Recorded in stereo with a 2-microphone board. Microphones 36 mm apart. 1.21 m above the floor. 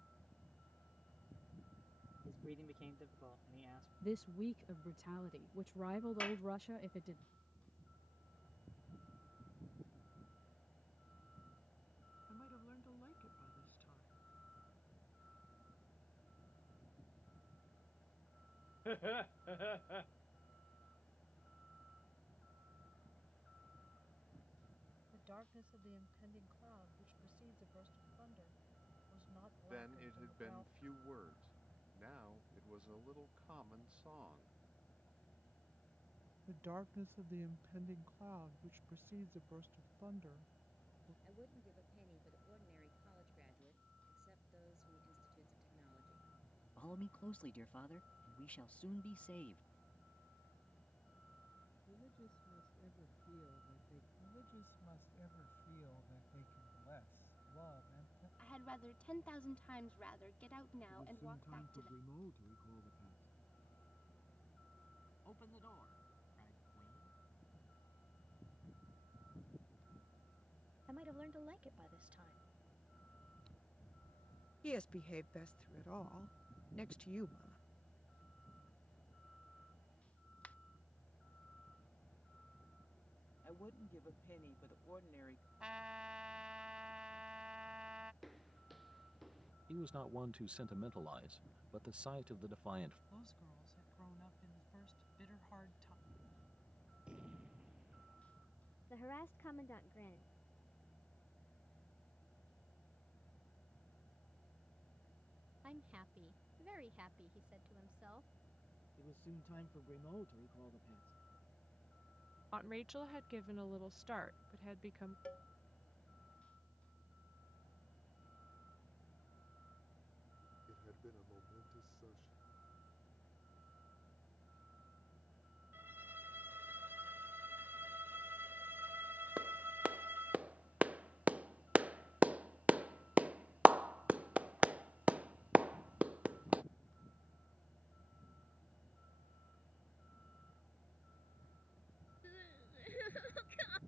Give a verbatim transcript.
His breathing became difficult, and he asked, "This week of brutality, which rivaled old Russia if it did..." I might have learned to like it by this time. The darkness of the impending cloud which precedes a burst of thunder was not blacker. Then it had been few words. Now it was a little common song. The darkness of the impending cloud which precedes a burst of thunder. I wouldn't give a penny for the ordinary college graduate, except those from the Institutes of Technology. Follow me closely, dear father, and we shall soon be saved. Religious must ever feel that they religious must ever feel that they can bless, love, and I had rather ten thousand times rather get out now and walk back to the Grimaud to recall the path. Open the door, cried the Queen. I might have learned to like it by this time. He has behaved best through it all, next to you, Ma. I wouldn't give a penny for the ordinary... He was not one to sentimentalize, but the sight of the defiant... Those girls had grown up in the first bitter hard time. The harassed Commandant grinned. I'm happy, very happy, he said to himself. It was soon time for Grimaud to recall the past. Aunt Rachel had given a little start, but had become... It had been a momentous session.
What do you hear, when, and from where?
2.2 s a man speaking: 20° right (ahead or behind)
4.0 s a woman speaking: 5° right (ahead or behind)
6.2 s a clap: 35° left (ahead or behind)
12.3 s a woman speaking: 45° left (ahead or behind)
18.9 s laughter: 50° left (ahead or behind)
25.1 s a woman speaking: 35° right (ahead or behind)
29.6 s a man speaking: 30° right (ahead or behind)
36.5 s a woman speaking: 75° right (ahead or behind)
41.2 s a woman speaking: 15° right (ahead or behind)
46.8 s a man speaking: 40° left (ahead or behind)
51.9 s a man speaking: 20° left (ahead or behind)
54.2 s a man speaking: 75° left (ahead or behind)
58.4 s a woman speaking: 35° left (ahead or behind)
60.9 s a man speaking: 60° left (ahead or behind)
65.2 s a man speaking: 50° left (ahead or behind)
70.9 s a woman speaking: 35° right (ahead or behind)
73.2 s chewing: 15° left (ahead or behind)
74.6 s a woman speaking: 25° left (ahead or behind)
80.4 s a finger snap: 45° left (ahead or behind)
83.4 s a woman speaking: 70° left (ahead or behind)
85.6 s a trumpet: 25° right (ahead or behind)
88.2 s footsteps: centre (ahead or behind)
89.7 s a man speaking: 30° right (ahead or behind)
93.1 s a woman speaking: 15° left (ahead or behind)
96.0 s a gunshot: 25° right (ahead or behind)
98.9 s a woman speaking: 70° left (ahead or behind)
105.6 s a woman speaking: 35° right (ahead or behind)
109.0 s a man speaking: 65° left (ahead or behind)
112.5 s a woman speaking: 10° right (ahead or behind)
115.2 s a cowbell: 35° left (ahead or behind)
120.7 s a man speaking: 10° right (ahead or behind)
125.7 s a violin: 70° right (ahead or behind)
129.4 s a clap: 40° right (ahead or behind)
142.2 s crying: 50° left (ahead or behind)